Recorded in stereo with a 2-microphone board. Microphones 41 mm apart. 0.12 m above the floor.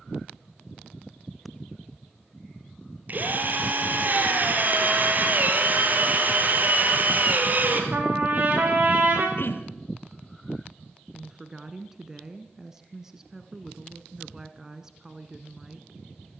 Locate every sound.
1.4 s breathing: centre (ahead or behind), 0.6 m
3.1 s a drill: 45° right (ahead or behind), 3.5 m
7.9 s a trumpet: 40° right (ahead or behind), 6 m
9.4 s throat clearing: 60° left (ahead or behind), 1.8 m
11.1 s a woman speaking: 15° right (ahead or behind), 1.6 m